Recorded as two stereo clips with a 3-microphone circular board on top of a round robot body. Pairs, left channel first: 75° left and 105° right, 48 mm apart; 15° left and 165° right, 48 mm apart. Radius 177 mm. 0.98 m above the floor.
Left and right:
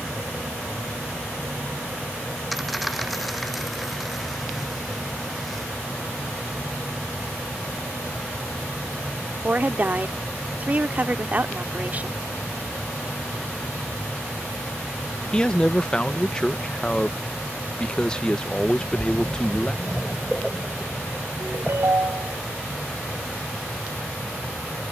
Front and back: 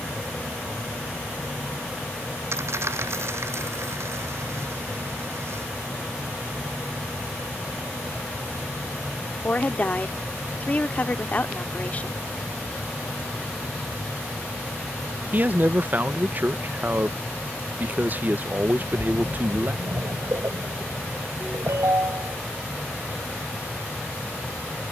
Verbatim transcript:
Four had died. Three recovered without an operation. He has never founded a church, however, because he has always been able to laugh.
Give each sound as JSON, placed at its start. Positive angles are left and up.
{"t": 2.5, "sound": "a dropped coin", "azimuth_deg": 165}
{"t": 9.4, "sound": "a woman speaking", "azimuth_deg": -45}
{"t": 15.3, "sound": "a man speaking", "azimuth_deg": 145}
{"t": 18.7, "sound": "a splash", "azimuth_deg": 165}
{"t": 21.4, "sound": "a ringtone", "azimuth_deg": -140}